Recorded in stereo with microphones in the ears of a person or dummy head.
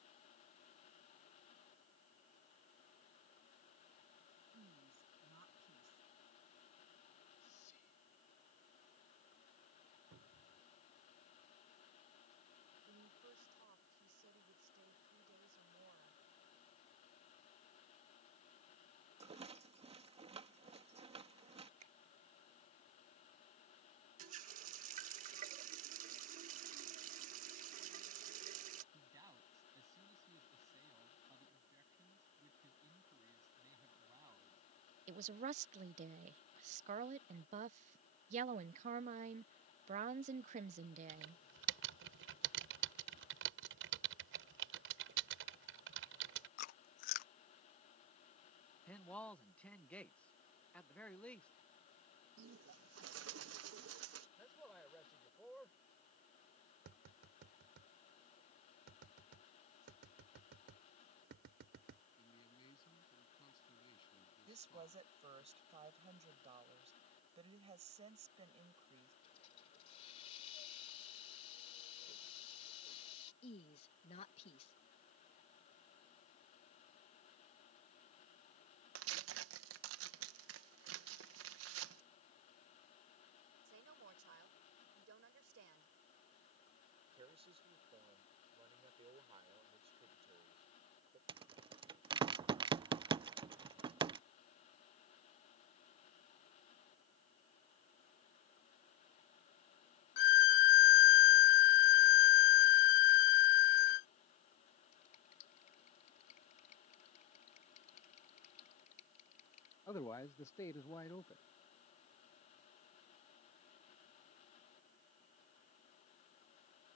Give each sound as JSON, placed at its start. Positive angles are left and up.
{"t": 4.5, "sound": "a woman speaking", "side_deg": -80}
{"t": 7.4, "sound": "whispering", "side_deg": 50}
{"t": 10.1, "sound": "a cupboard door", "side_deg": -70}
{"t": 12.9, "sound": "a woman speaking", "side_deg": -85}
{"t": 19.2, "sound": "a rattle", "side_deg": -30}
{"t": 21.8, "sound": "a finger snap", "side_deg": -50}
{"t": 24.2, "sound": "a running tap", "side_deg": -40}
{"t": 28.9, "sound": "a man speaking", "side_deg": -20}
{"t": 35.1, "sound": "a woman speaking", "side_deg": -50}
{"t": 41.1, "sound": "typing on a keyboard", "side_deg": -80}
{"t": 46.6, "sound": "chewing", "side_deg": 60}
{"t": 48.9, "sound": "a man speaking", "side_deg": 10}
{"t": 52.4, "sound": "a bird", "side_deg": -75}
{"t": 54.4, "sound": "a man speaking", "side_deg": 0}
{"t": 56.9, "sound": "tapping", "side_deg": -55}
{"t": 62.2, "sound": "a man speaking", "side_deg": 30}
{"t": 64.5, "sound": "a woman speaking", "side_deg": -35}
{"t": 69.2, "sound": "a hiss", "side_deg": 35}
{"t": 73.4, "sound": "a woman speaking", "side_deg": 40}
{"t": 79.0, "sound": "tearing paper", "side_deg": -90}
{"t": 83.7, "sound": "a woman speaking", "side_deg": -75}
{"t": 87.1, "sound": "a man speaking", "side_deg": -30}
{"t": 91.3, "sound": "a rattle", "side_deg": -25}
{"t": 100.2, "sound": "a violin", "side_deg": 65}
{"t": 104.9, "sound": "a finger snap", "side_deg": 45}
{"t": 109.9, "sound": "a man speaking", "side_deg": 20}